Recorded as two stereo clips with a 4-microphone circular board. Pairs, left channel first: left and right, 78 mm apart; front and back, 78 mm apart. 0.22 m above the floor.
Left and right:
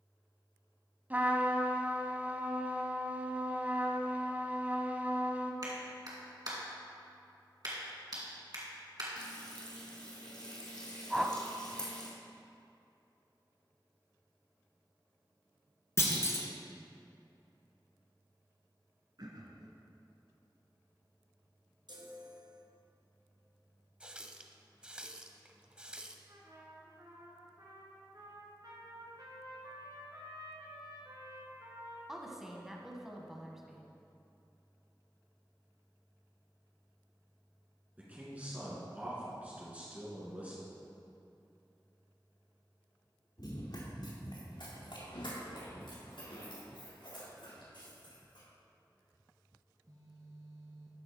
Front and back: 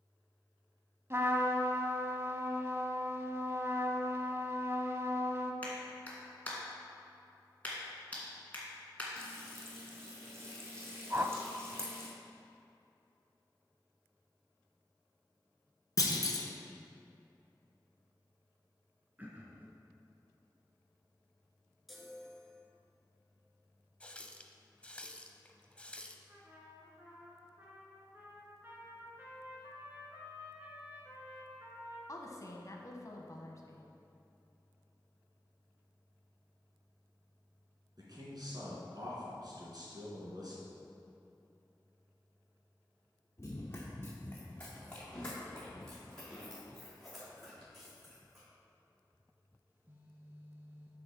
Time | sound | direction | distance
1.1 | a trumpet | 145° right | 0.6 m
5.6 | a clap | 70° right | 2 m
9.2 | frying | 125° left | 2 m
11.1 | a whoosh | 165° right | 0.5 m
16.0 | a clunk | 35° left | 1.2 m
19.2 | throat clearing | 115° right | 1.2 m
21.9 | a chime | 90° right | 1.2 m
24.0 | a running tap | 40° right | 0.6 m
26.3 | a trumpet | 120° right | 1.9 m
32.1 | a woman speaking | 5° right | 1.3 m
38.0 | a man speaking | 160° right | 3 m
43.4 | running footsteps | 60° left | 2.5 m
49.7 | a phone buzzing | 125° right | 1.6 m